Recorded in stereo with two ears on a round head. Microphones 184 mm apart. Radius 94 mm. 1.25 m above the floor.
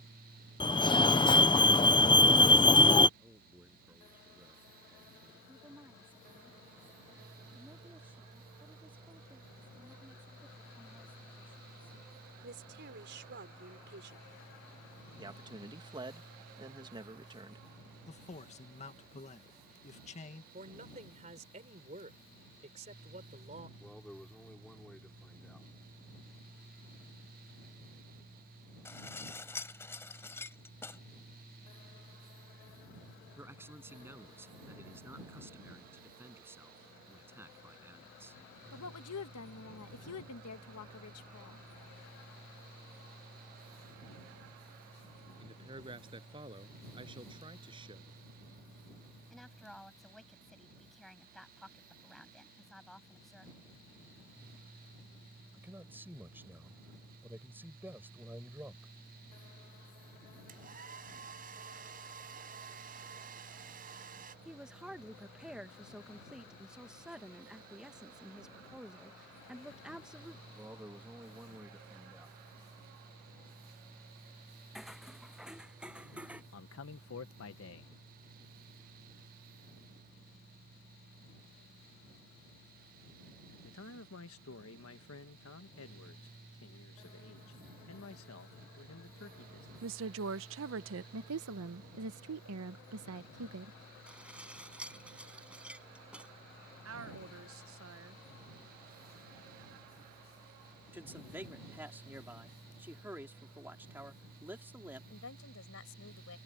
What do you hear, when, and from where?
0.6 s a fire alarm: 25° left (ahead or behind)
3.2 s a man speaking: 10° right (ahead or behind)
5.5 s a woman speaking: 10° right (ahead or behind)
12.4 s a woman speaking: 60° right (ahead or behind)
15.2 s a man speaking: 25° right (ahead or behind)
18.1 s a man speaking: 35° left (ahead or behind)
20.5 s a man speaking: 35° right (ahead or behind)
23.8 s a man speaking: 5° left (ahead or behind)
28.9 s dishes clattering: 10° left (ahead or behind)
33.4 s a man speaking: 10° right (ahead or behind)
38.7 s a woman speaking: 85° left
45.4 s a man speaking: 25° right (ahead or behind)
49.3 s a woman speaking: centre (ahead or behind)
55.5 s a man speaking: 10° right (ahead or behind)
60.5 s a hair dryer: 45° right (ahead or behind)
64.5 s a woman speaking: 5° right (ahead or behind)
70.5 s a man speaking: 10° right (ahead or behind)
74.8 s footsteps: centre (ahead or behind); by 76.4 s 5° right (ahead or behind)
76.5 s a man speaking: 65° left (ahead or behind)
83.5 s a man speaking: 75° left (ahead or behind)
89.8 s a woman speaking: 65° right (ahead or behind)
91.1 s a woman speaking: 90° right
94.1 s dishes clattering: 5° right (ahead or behind)
96.8 s a woman speaking: 70° right (ahead or behind)
100.9 s a man speaking: 10° right (ahead or behind)
105.1 s a woman speaking: 75° left (ahead or behind)